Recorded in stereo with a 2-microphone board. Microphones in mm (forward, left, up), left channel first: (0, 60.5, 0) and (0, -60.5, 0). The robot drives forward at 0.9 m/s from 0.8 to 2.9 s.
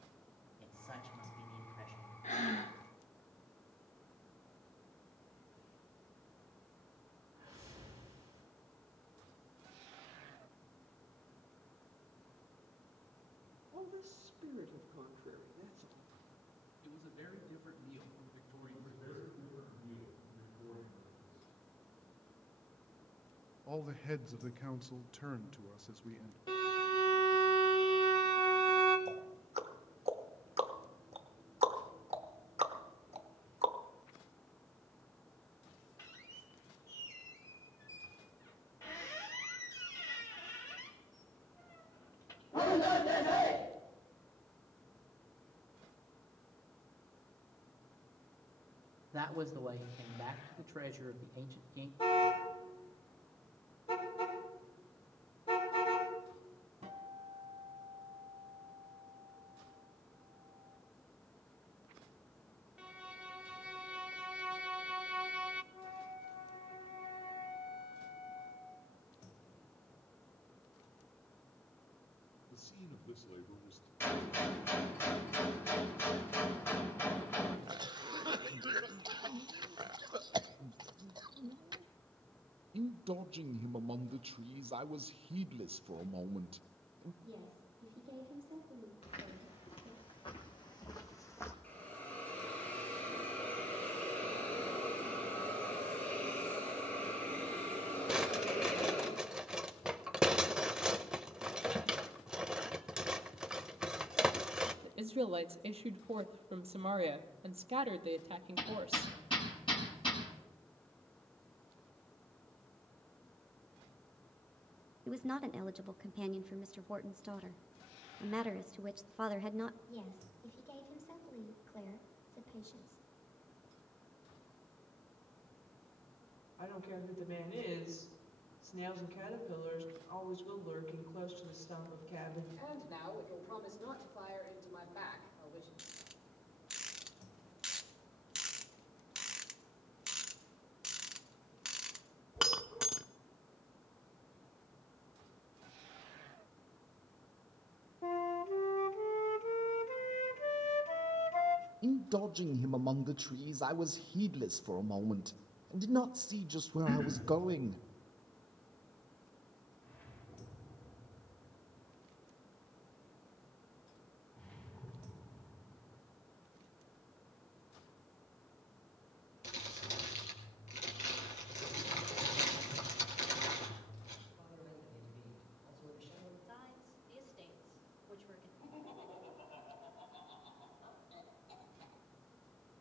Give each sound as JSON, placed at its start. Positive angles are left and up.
{"t": 0.6, "sound": "a man speaking", "side_deg": 10, "distance_m": 4.5}
{"t": 2.2, "sound": "breathing", "side_deg": 85, "distance_m": 1.2}
{"t": 7.3, "sound": "a whoosh", "side_deg": -30, "distance_m": 5.0}
{"t": 13.7, "sound": "a woman speaking", "side_deg": -65, "distance_m": 1.3}
{"t": 16.8, "sound": "a man speaking", "side_deg": 70, "distance_m": 6.0}
{"t": 18.6, "sound": "a man speaking", "side_deg": 20, "distance_m": 9.0}
{"t": 23.7, "sound": "a man speaking", "side_deg": -5, "distance_m": 0.7}
{"t": 26.5, "sound": "a violin", "side_deg": 35, "distance_m": 1.6}
{"t": 29.1, "sound": "ticking", "side_deg": -65, "distance_m": 1.1}
{"t": 36.0, "sound": "a squeak", "side_deg": 25, "distance_m": 2.5}
{"t": 42.5, "sound": "a shout", "side_deg": 40, "distance_m": 1.7}
{"t": 49.1, "sound": "a man speaking", "side_deg": -25, "distance_m": 1.5}
{"t": 52.0, "sound": "a car horn", "side_deg": 50, "distance_m": 5.5}
{"t": 56.8, "sound": "a guitar", "side_deg": -60, "distance_m": 2.5}
{"t": 62.8, "sound": "a violin", "side_deg": -10, "distance_m": 0.6}
{"t": 65.7, "sound": "a flute", "side_deg": 45, "distance_m": 3.5}
{"t": 72.5, "sound": "a man speaking", "side_deg": 55, "distance_m": 1.6}
{"t": 74.0, "sound": "a gunshot", "side_deg": 20, "distance_m": 2.0}
{"t": 77.7, "sound": "a cough", "side_deg": -40, "distance_m": 0.5}
{"t": 82.7, "sound": "a man speaking", "side_deg": -55, "distance_m": 0.6}
{"t": 87.2, "sound": "a woman speaking", "side_deg": -50, "distance_m": 4.5}
{"t": 89.0, "sound": "footsteps", "side_deg": 55, "distance_m": 3.0}
{"t": 91.6, "sound": "a hiss", "side_deg": 15, "distance_m": 8.0}
{"t": 98.1, "sound": "a drawer", "side_deg": -5, "distance_m": 0.8}
{"t": 104.8, "sound": "a woman speaking", "side_deg": -55, "distance_m": 0.9}
{"t": 108.6, "sound": "hammering", "side_deg": 45, "distance_m": 6.0}
{"t": 115.1, "sound": "a woman speaking", "side_deg": -10, "distance_m": 0.6}
{"t": 119.9, "sound": "a woman speaking", "side_deg": 20, "distance_m": 3.5}
{"t": 126.6, "sound": "a woman speaking", "side_deg": 70, "distance_m": 4.5}
{"t": 132.6, "sound": "a man speaking", "side_deg": 30, "distance_m": 3.5}
{"t": 135.8, "sound": "a rattle", "side_deg": -5, "distance_m": 0.9}
{"t": 142.4, "sound": "breaking glass", "side_deg": -5, "distance_m": 0.6}
{"t": 148.0, "sound": "a flute", "side_deg": 75, "distance_m": 0.7}
{"t": 151.8, "sound": "a man speaking", "side_deg": -40, "distance_m": 0.5}
{"t": 156.8, "sound": "throat clearing", "side_deg": 45, "distance_m": 4.0}
{"t": 159.8, "sound": "a whoosh", "side_deg": 15, "distance_m": 2.5}
{"t": 164.4, "sound": "a whoosh", "side_deg": 15, "distance_m": 3.5}
{"t": 169.4, "sound": "crumpling", "side_deg": 80, "distance_m": 3.5}
{"t": 174.3, "sound": "a man speaking", "side_deg": 0, "distance_m": 8.5}
{"t": 176.4, "sound": "a woman speaking", "side_deg": 0, "distance_m": 5.0}
{"t": 178.6, "sound": "laughter", "side_deg": 65, "distance_m": 10.0}